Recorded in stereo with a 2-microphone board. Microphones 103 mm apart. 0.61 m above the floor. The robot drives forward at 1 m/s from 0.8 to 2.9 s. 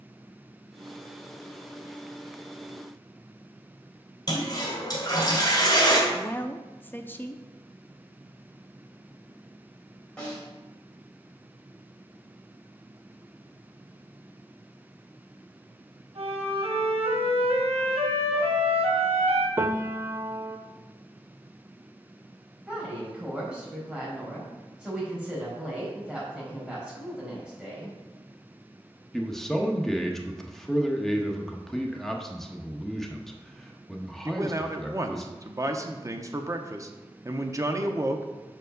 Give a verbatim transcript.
"Well," said she, "Friday, of course," replied Nora, "so we can sit up late without thinking about school the next day." She was so engaged with the further aid of a complete absence of illusions, when the She went highest out at effect was once to buy some things for breakfast, and when Johnny awoke,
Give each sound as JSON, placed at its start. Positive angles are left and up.
{"t": 4.3, "sound": "a toilet flushing", "side_deg": 40, "distance_m": 2.5}
{"t": 6.1, "sound": "a woman speaking", "side_deg": 20, "distance_m": 0.6}
{"t": 10.2, "sound": "a snare drum", "side_deg": 10, "distance_m": 3.0}
{"t": 16.1, "sound": "a flute", "side_deg": -90, "distance_m": 2.0}
{"t": 19.6, "sound": "a piano", "side_deg": -25, "distance_m": 0.6}
{"t": 22.7, "sound": "a woman speaking", "side_deg": -10, "distance_m": 4.0}
{"t": 29.1, "sound": "a man speaking", "side_deg": 5, "distance_m": 0.9}
{"t": 34.2, "sound": "a man speaking", "side_deg": -30, "distance_m": 0.7}